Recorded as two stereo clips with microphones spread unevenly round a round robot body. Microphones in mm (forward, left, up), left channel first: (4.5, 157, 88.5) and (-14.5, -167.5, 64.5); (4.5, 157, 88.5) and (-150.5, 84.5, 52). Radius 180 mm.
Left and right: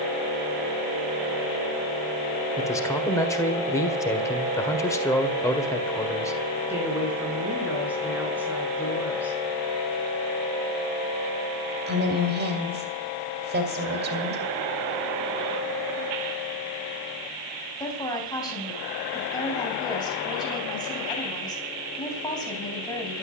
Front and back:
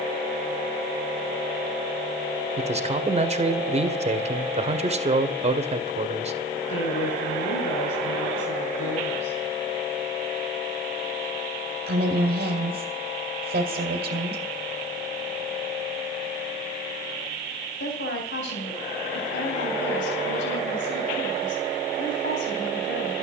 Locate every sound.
2.6 s a man speaking: 170° left, 1.9 m
6.7 s a woman speaking: 10° right, 5.5 m
11.9 s a woman speaking: 150° right, 2.5 m
17.8 s a woman speaking: 10° left, 4 m